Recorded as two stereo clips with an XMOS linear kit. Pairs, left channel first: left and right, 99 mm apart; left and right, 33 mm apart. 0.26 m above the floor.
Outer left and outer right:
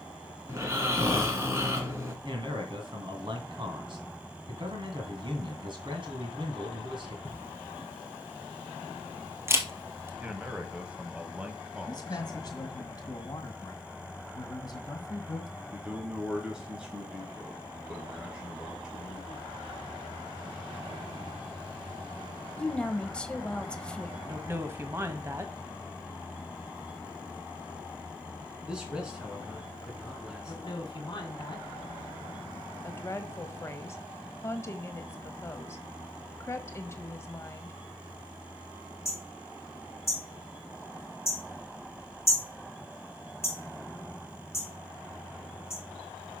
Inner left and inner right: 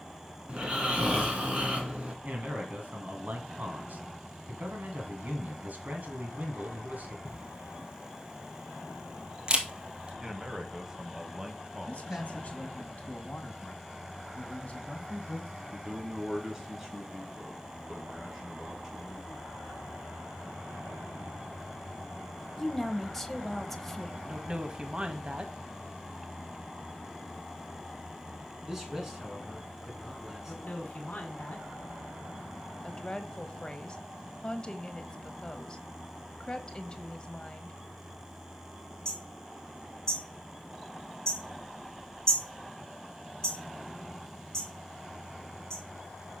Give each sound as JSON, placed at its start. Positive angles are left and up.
{"t": 0.5, "sound": "snoring", "side_deg": -25, "distance_m": 2.5}
{"t": 2.2, "sound": "a man speaking", "side_deg": -55, "distance_m": 2.0}
{"t": 7.2, "sound": "a camera shutter", "side_deg": -25, "distance_m": 1.8}
{"t": 10.2, "sound": "a man speaking", "side_deg": -10, "distance_m": 1.5}
{"t": 11.9, "sound": "a man speaking", "side_deg": 40, "distance_m": 1.5}
{"t": 15.7, "sound": "a man speaking", "side_deg": -10, "distance_m": 4.0}
{"t": 22.6, "sound": "a woman speaking", "side_deg": 10, "distance_m": 1.1}
{"t": 24.2, "sound": "a woman speaking", "side_deg": -25, "distance_m": 1.2}
{"t": 28.7, "sound": "a man speaking", "side_deg": -10, "distance_m": 2.5}
{"t": 30.4, "sound": "a woman speaking", "side_deg": 45, "distance_m": 2.0}
{"t": 32.8, "sound": "a woman speaking", "side_deg": 25, "distance_m": 1.1}
{"t": 39.0, "sound": "hammering", "side_deg": 25, "distance_m": 4.5}